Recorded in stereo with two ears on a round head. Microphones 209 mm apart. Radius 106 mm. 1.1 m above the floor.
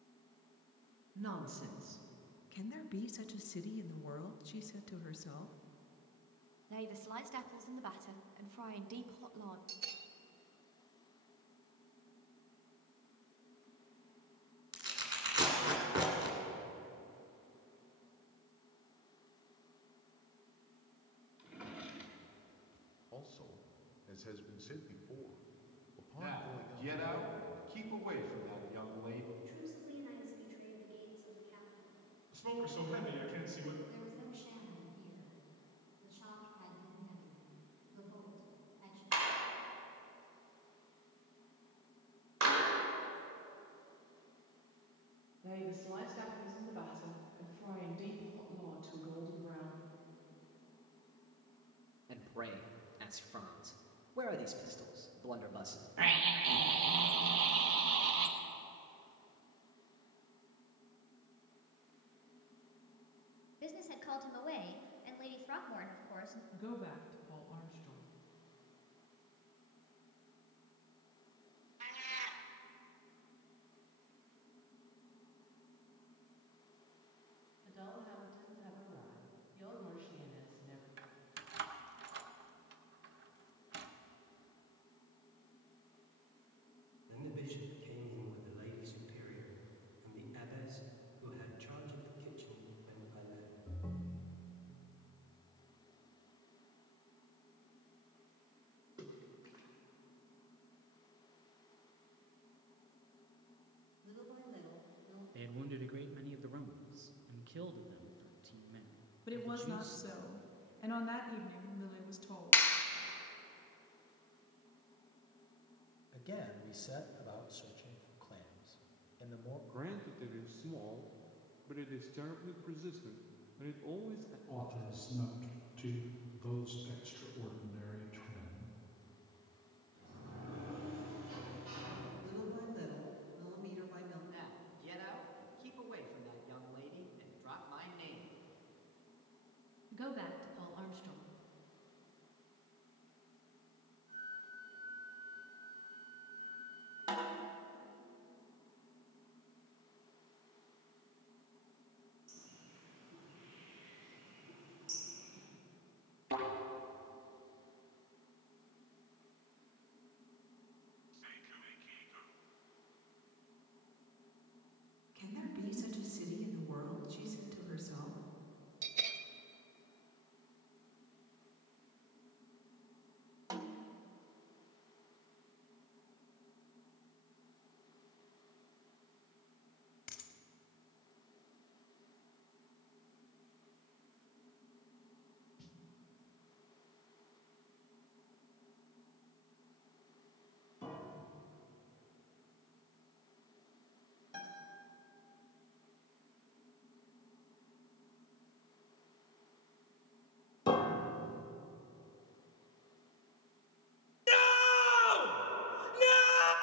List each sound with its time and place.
1.1 s a woman speaking: 60° right (ahead or behind), 1.6 m
2.5 s a woman speaking: 45° left (ahead or behind), 0.6 m
6.7 s a woman speaking: 80° right, 0.8 m
9.7 s a bell: 45° right (ahead or behind), 0.5 m
14.7 s tearing paper: 20° right (ahead or behind), 2 m
21.4 s a drawer: 5° right (ahead or behind), 1.2 m
23.1 s a man speaking: 5° left (ahead or behind), 1.0 m
26.2 s a man speaking: 75° right (ahead or behind), 2 m
29.4 s a woman speaking: 80° right, 5 m
32.3 s a man speaking: 50° right (ahead or behind), 3.5 m
33.9 s a woman speaking: 85° right, 5.5 m
39.1 s a clap: 80° right, 4.5 m
45.4 s a woman speaking: 25° right (ahead or behind), 1.8 m
52.1 s a man speaking: 15° right (ahead or behind), 0.9 m
56.0 s a scream: 65° right (ahead or behind), 1.1 m
63.6 s a woman speaking: 35° left (ahead or behind), 0.8 m
66.5 s a woman speaking: 25° left (ahead or behind), 1.0 m
71.8 s a cat meowing: 30° right (ahead or behind), 0.7 m
77.6 s a woman speaking: 5° right (ahead or behind), 4.5 m
81.0 s keys jangling: 45° right (ahead or behind), 0.6 m
87.1 s a man speaking: 80° right, 3 m
93.7 s a ringtone: 10° left (ahead or behind), 0.7 m
99.0 s a splash: 20° right (ahead or behind), 2 m
104.0 s a woman speaking: 30° right (ahead or behind), 2 m
105.3 s a man speaking: 50° right (ahead or behind), 0.8 m
109.3 s a woman speaking: 20° left (ahead or behind), 1.3 m
112.5 s a clap: 10° left (ahead or behind), 0.7 m
116.1 s a man speaking: 20° left (ahead or behind), 1.0 m
119.7 s a man speaking: 10° right (ahead or behind), 0.5 m
124.5 s a man speaking: 5° left (ahead or behind), 2.5 m
129.9 s a sliding door: 65° right (ahead or behind), 5.5 m
132.2 s a woman speaking: 55° right (ahead or behind), 4 m
134.3 s a man speaking: 60° right (ahead or behind), 1.7 m
139.9 s a woman speaking: 60° right (ahead or behind), 1.4 m
144.1 s a flute: 80° right, 5 m
147.1 s a snare drum: 20° right (ahead or behind), 1.7 m
152.3 s a bird: 80° right, 5.5 m
156.3 s a thud: 45° right (ahead or behind), 5 m
161.1 s whispering: 75° right (ahead or behind), 1.0 m
165.2 s a woman speaking: 80° right, 3 m
168.8 s a bell: 30° right (ahead or behind), 0.5 m
173.5 s a snare drum: 15° right (ahead or behind), 0.8 m
180.1 s a dropped coin: 40° left (ahead or behind), 0.7 m
185.6 s a snare drum: centre (ahead or behind), 0.8 m
190.8 s a piano: 10° left (ahead or behind), 1.9 m
194.3 s a guitar: 30° right (ahead or behind), 3 m
200.7 s a piano: 20° left (ahead or behind), 0.7 m
204.3 s a scream: 25° left (ahead or behind), 0.7 m